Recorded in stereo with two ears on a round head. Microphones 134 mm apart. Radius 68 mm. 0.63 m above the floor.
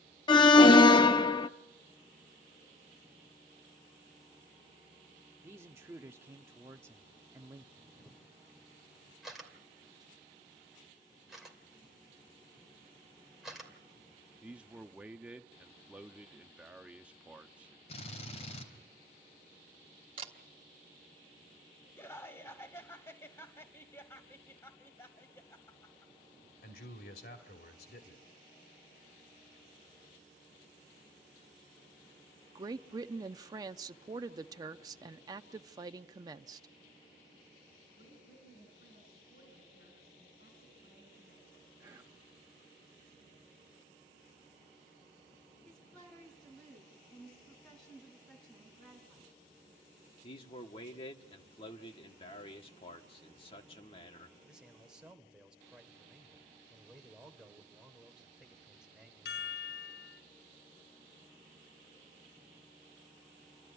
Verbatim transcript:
These intruders came towards him, and when these were weighted and floated in various parts. And Julius afterwards did it. Great Britain and France supported the Turks, and active fighting commenced. Great Britain and France supported the Turks, and active fighting commenced. His flatteries delude, and his professions of affection gratify. These were weighted and floated in various parts in such a manner. This animal seldom fails to frighten the remainder. When away they all go with long ropes and picket pins dangling out.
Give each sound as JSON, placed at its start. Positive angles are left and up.
{"t": 0.3, "sound": "an alarm", "side_deg": 30, "distance_m": 0.6}
{"t": 5.4, "sound": "a man speaking", "side_deg": -20, "distance_m": 0.9}
{"t": 7.8, "sound": "a camera shutter", "side_deg": 0, "distance_m": 2.5}
{"t": 14.4, "sound": "a man speaking", "side_deg": -10, "distance_m": 0.7}
{"t": 17.9, "sound": "a drill", "side_deg": 45, "distance_m": 3.5}
{"t": 20.2, "sound": "a camera shutter", "side_deg": -40, "distance_m": 1.8}
{"t": 22.0, "sound": "laughter", "side_deg": 20, "distance_m": 1.5}
{"t": 26.6, "sound": "a man speaking", "side_deg": 75, "distance_m": 2.5}
{"t": 32.5, "sound": "a woman speaking", "side_deg": -25, "distance_m": 0.6}
{"t": 37.9, "sound": "a woman speaking", "side_deg": 80, "distance_m": 6.0}
{"t": 41.8, "sound": "whispering", "side_deg": -20, "distance_m": 0.7}
{"t": 45.6, "sound": "a woman speaking", "side_deg": 5, "distance_m": 6.0}
{"t": 50.2, "sound": "a man speaking", "side_deg": 40, "distance_m": 1.5}
{"t": 54.5, "sound": "a man speaking", "side_deg": -5, "distance_m": 2.0}
{"t": 59.2, "sound": "a chime", "side_deg": 85, "distance_m": 0.8}